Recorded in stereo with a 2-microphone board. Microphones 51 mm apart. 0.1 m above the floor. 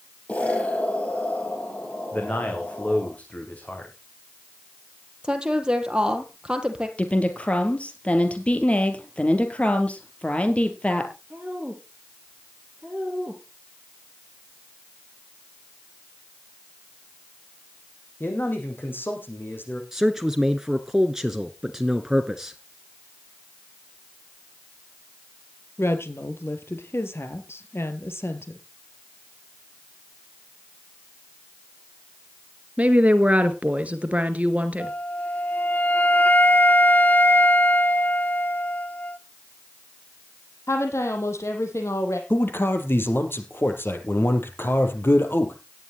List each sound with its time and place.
0.3 s an explosion: 30° left (ahead or behind), 5 m
2.1 s a man speaking: 30° left (ahead or behind), 6 m
5.2 s a woman speaking: 20° right (ahead or behind), 2.5 m
7.0 s a woman speaking: 25° left (ahead or behind), 3 m
11.3 s a woman speaking: 20° right (ahead or behind), 3 m
18.2 s a man speaking: 45° left (ahead or behind), 5.5 m
19.9 s a man speaking: 10° right (ahead or behind), 1.2 m
25.8 s a woman speaking: 55° left (ahead or behind), 2.5 m
32.8 s a woman speaking: 30° right (ahead or behind), 1.7 m
34.8 s a flute: 35° left (ahead or behind), 0.6 m
40.7 s a woman speaking: 70° left (ahead or behind), 3.5 m
42.3 s a man speaking: 50° left (ahead or behind), 3 m